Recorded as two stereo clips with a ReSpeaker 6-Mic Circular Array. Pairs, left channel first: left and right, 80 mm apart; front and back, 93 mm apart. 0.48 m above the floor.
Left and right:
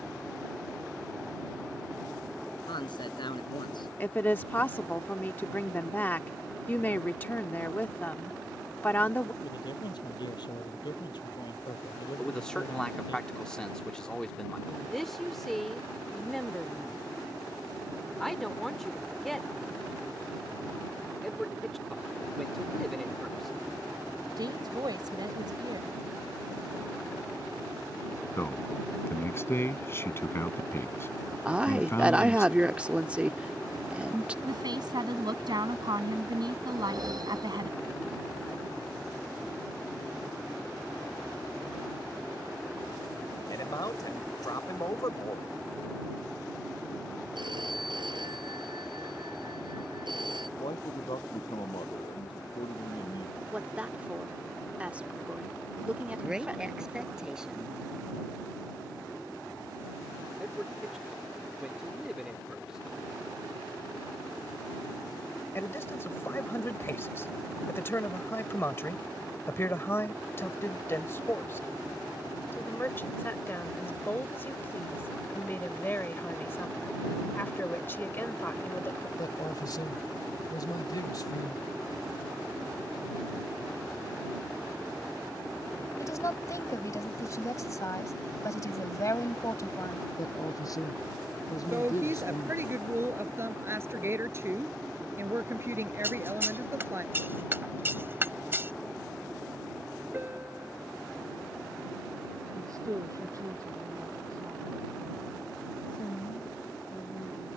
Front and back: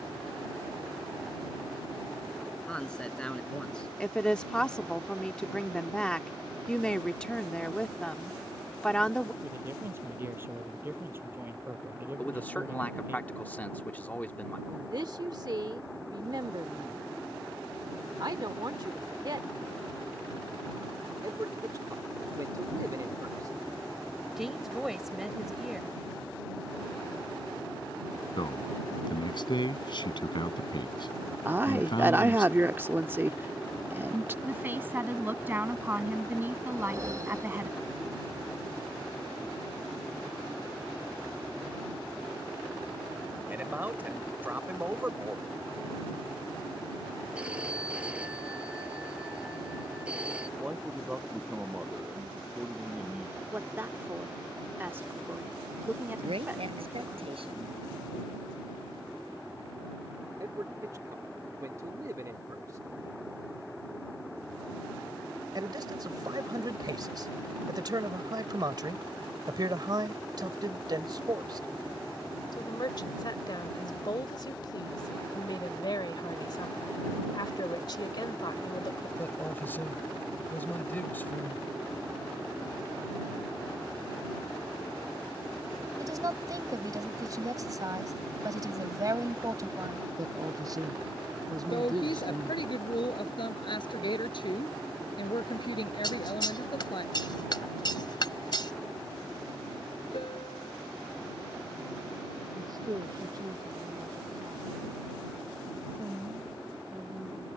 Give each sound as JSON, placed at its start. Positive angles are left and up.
{"t": 2.7, "sound": "a man speaking", "azimuth_deg": 80}
{"t": 4.0, "sound": "a woman speaking", "azimuth_deg": 65}
{"t": 9.4, "sound": "a man speaking", "azimuth_deg": 115}
{"t": 12.2, "sound": "a man speaking", "azimuth_deg": 25}
{"t": 14.7, "sound": "a woman speaking", "azimuth_deg": 175}
{"t": 21.2, "sound": "a man speaking", "azimuth_deg": 175}
{"t": 24.4, "sound": "a woman speaking", "azimuth_deg": -95}
{"t": 28.4, "sound": "a man speaking", "azimuth_deg": 30}
{"t": 31.4, "sound": "a woman speaking", "azimuth_deg": -145}
{"t": 34.5, "sound": "a woman speaking", "azimuth_deg": -115}
{"t": 36.7, "sound": "a whoosh", "azimuth_deg": -125}
{"t": 43.5, "sound": "a man speaking", "azimuth_deg": 110}
{"t": 47.4, "sound": "a phone ringing", "azimuth_deg": -105}
{"t": 50.6, "sound": "a man speaking", "azimuth_deg": 100}
{"t": 53.5, "sound": "a woman speaking", "azimuth_deg": -140}
{"t": 56.2, "sound": "a woman speaking", "azimuth_deg": -170}
{"t": 60.4, "sound": "a man speaking", "azimuth_deg": -165}
{"t": 65.5, "sound": "a man speaking", "azimuth_deg": 145}
{"t": 72.5, "sound": "a woman speaking", "azimuth_deg": 30}
{"t": 79.2, "sound": "a man speaking", "azimuth_deg": 65}
{"t": 86.0, "sound": "a woman speaking", "azimuth_deg": 135}
{"t": 90.2, "sound": "a man speaking", "azimuth_deg": 130}
{"t": 91.7, "sound": "a woman speaking", "azimuth_deg": -35}
{"t": 96.0, "sound": "scissors", "azimuth_deg": -30}
{"t": 100.1, "sound": "a piano", "azimuth_deg": -30}
{"t": 102.5, "sound": "a woman speaking", "azimuth_deg": -135}
{"t": 105.9, "sound": "a woman speaking", "azimuth_deg": 110}